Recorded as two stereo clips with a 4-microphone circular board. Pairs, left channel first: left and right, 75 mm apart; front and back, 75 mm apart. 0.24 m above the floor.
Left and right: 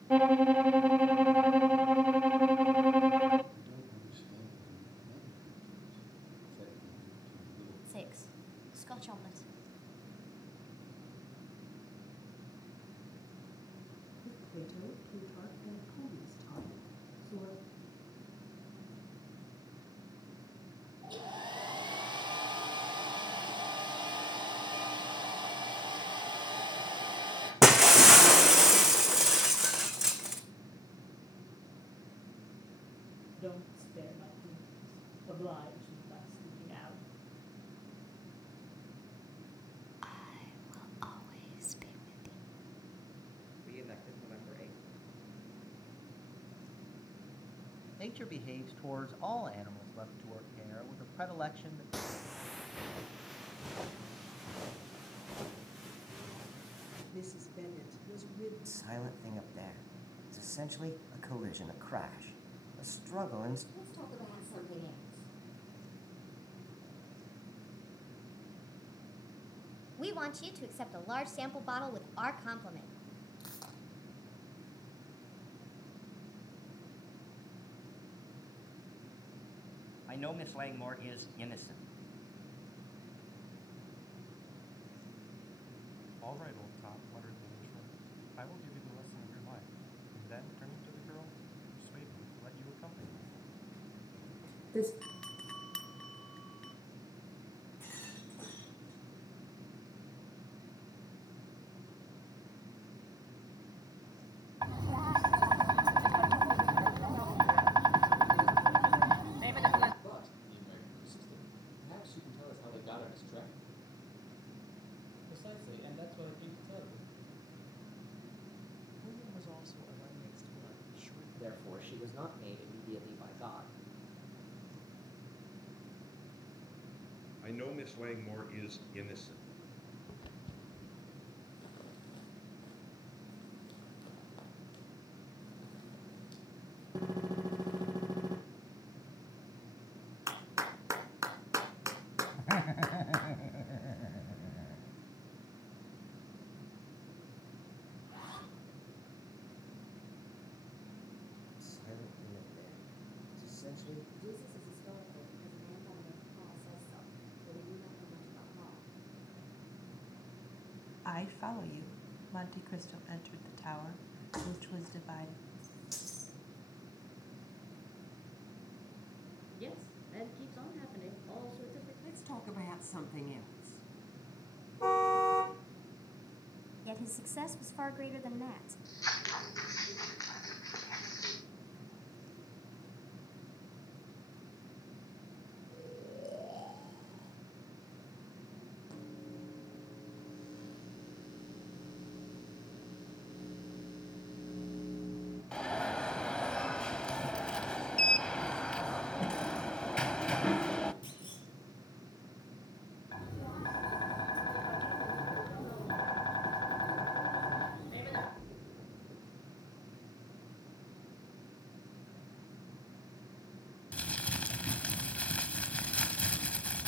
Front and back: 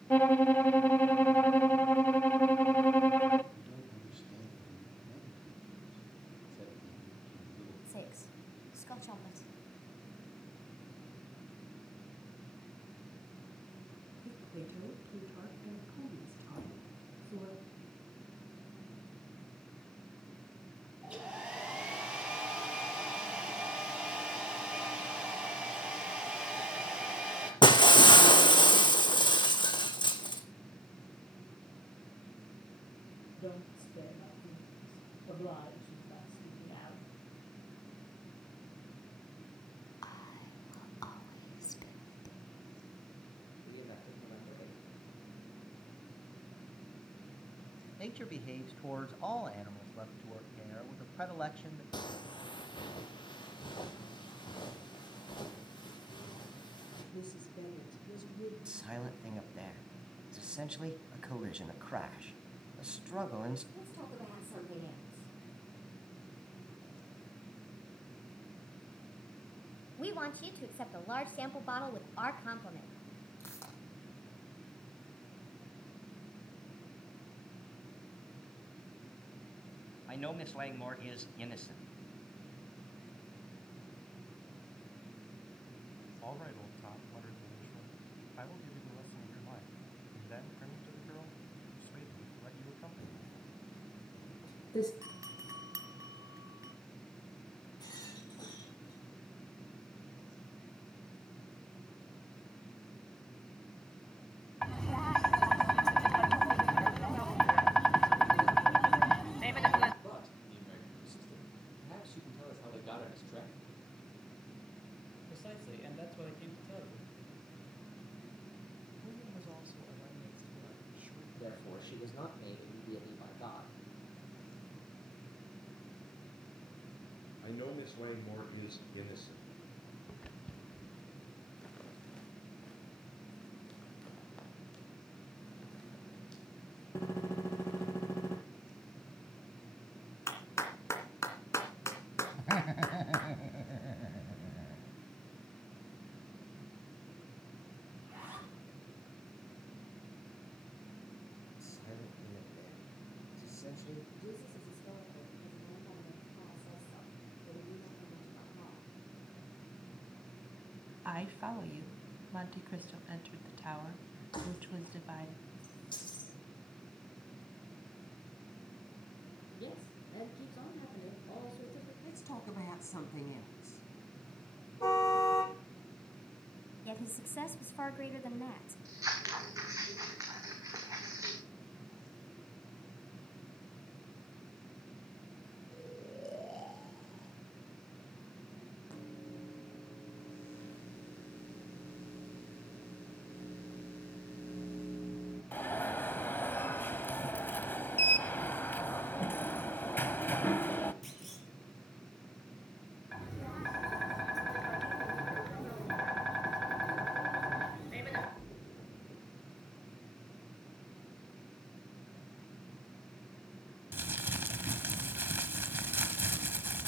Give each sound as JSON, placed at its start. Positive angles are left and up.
{"t": 0.1, "sound": "a violin", "azimuth_deg": -35, "distance_m": 0.6}
{"t": 3.5, "sound": "a man speaking", "azimuth_deg": -100, "distance_m": 5.5}
{"t": 7.8, "sound": "a woman speaking", "azimuth_deg": -15, "distance_m": 1.7}
{"t": 14.2, "sound": "a woman speaking", "azimuth_deg": 125, "distance_m": 3.0}
{"t": 16.6, "sound": "a squeak", "azimuth_deg": 40, "distance_m": 6.5}
{"t": 21.0, "sound": "a hair dryer", "azimuth_deg": -105, "distance_m": 4.0}
{"t": 27.6, "sound": "breaking glass", "azimuth_deg": -5, "distance_m": 1.3}
{"t": 33.3, "sound": "a woman speaking", "azimuth_deg": 0, "distance_m": 4.5}
{"t": 40.0, "sound": "whispering", "azimuth_deg": -5, "distance_m": 2.5}
{"t": 43.6, "sound": "a man speaking", "azimuth_deg": -15, "distance_m": 4.0}
{"t": 48.0, "sound": "a man speaking", "azimuth_deg": 45, "distance_m": 0.9}
{"t": 51.9, "sound": "footsteps", "azimuth_deg": 0, "distance_m": 0.5}
{"t": 57.1, "sound": "a woman speaking", "azimuth_deg": -5, "distance_m": 4.0}
{"t": 58.6, "sound": "a man speaking", "azimuth_deg": -110, "distance_m": 1.7}
{"t": 63.7, "sound": "a man speaking", "azimuth_deg": 115, "distance_m": 7.5}
{"t": 70.0, "sound": "a woman speaking", "azimuth_deg": -10, "distance_m": 0.9}
{"t": 73.4, "sound": "a pop", "azimuth_deg": 60, "distance_m": 7.0}
{"t": 80.1, "sound": "a man speaking", "azimuth_deg": 60, "distance_m": 1.6}
{"t": 86.2, "sound": "a man speaking", "azimuth_deg": 45, "distance_m": 1.3}
{"t": 93.0, "sound": "typing on a keyboard", "azimuth_deg": -25, "distance_m": 4.5}
{"t": 95.0, "sound": "a doorbell", "azimuth_deg": 170, "distance_m": 1.9}
{"t": 97.8, "sound": "a rattle", "azimuth_deg": 30, "distance_m": 5.0}
{"t": 104.6, "sound": "tapping", "azimuth_deg": -80, "distance_m": 0.5}
{"t": 110.0, "sound": "a man speaking", "azimuth_deg": 80, "distance_m": 8.0}
{"t": 115.3, "sound": "a man speaking", "azimuth_deg": -85, "distance_m": 5.5}
{"t": 119.0, "sound": "a woman speaking", "azimuth_deg": -150, "distance_m": 1.5}
{"t": 121.4, "sound": "a man speaking", "azimuth_deg": -20, "distance_m": 6.0}
{"t": 127.4, "sound": "a man speaking", "azimuth_deg": 5, "distance_m": 4.5}
{"t": 130.1, "sound": "footsteps", "azimuth_deg": 80, "distance_m": 1.1}
{"t": 136.9, "sound": "a gunshot", "azimuth_deg": -50, "distance_m": 4.5}
{"t": 140.3, "sound": "a clap", "azimuth_deg": -45, "distance_m": 2.5}
{"t": 142.4, "sound": "laughter", "azimuth_deg": 95, "distance_m": 1.0}
{"t": 148.0, "sound": "a zipper", "azimuth_deg": 115, "distance_m": 8.0}
{"t": 151.6, "sound": "a man speaking", "azimuth_deg": 45, "distance_m": 4.5}
{"t": 154.2, "sound": "a woman speaking", "azimuth_deg": -25, "distance_m": 3.5}
{"t": 161.1, "sound": "a woman speaking", "azimuth_deg": 120, "distance_m": 1.8}
{"t": 164.3, "sound": "keys jangling", "azimuth_deg": -5, "distance_m": 6.0}
{"t": 169.6, "sound": "a woman speaking", "azimuth_deg": -10, "distance_m": 4.5}
{"t": 172.0, "sound": "a man speaking", "azimuth_deg": 35, "distance_m": 2.0}
{"t": 174.8, "sound": "a car horn", "azimuth_deg": 45, "distance_m": 5.5}
{"t": 176.8, "sound": "a woman speaking", "azimuth_deg": -45, "distance_m": 1.5}
{"t": 178.8, "sound": "scissors", "azimuth_deg": 135, "distance_m": 3.5}
{"t": 185.7, "sound": "snoring", "azimuth_deg": 80, "distance_m": 4.5}
{"t": 188.9, "sound": "a microwave", "azimuth_deg": 70, "distance_m": 8.0}
{"t": 195.5, "sound": "an alarm", "azimuth_deg": 25, "distance_m": 0.7}
{"t": 201.0, "sound": "a clunk", "azimuth_deg": 90, "distance_m": 5.5}
{"t": 203.1, "sound": "tapping", "azimuth_deg": 90, "distance_m": 3.5}
{"t": 208.4, "sound": "a splash", "azimuth_deg": -45, "distance_m": 1.8}
{"t": 213.9, "sound": "crumpling", "azimuth_deg": 145, "distance_m": 1.1}